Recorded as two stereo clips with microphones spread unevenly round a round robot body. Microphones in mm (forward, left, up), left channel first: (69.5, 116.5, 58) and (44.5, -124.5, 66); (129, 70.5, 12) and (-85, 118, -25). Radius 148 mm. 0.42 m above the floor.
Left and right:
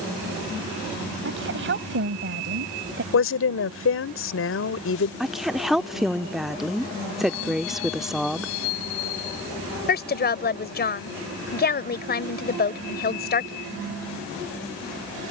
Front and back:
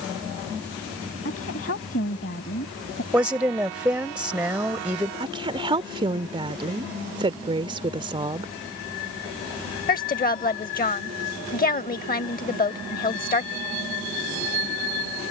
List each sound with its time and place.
1.2 s a woman speaking: 60° right
3.1 s a woman speaking: 90° left
5.2 s a woman speaking: 175° left
9.9 s a woman speaking: 40° left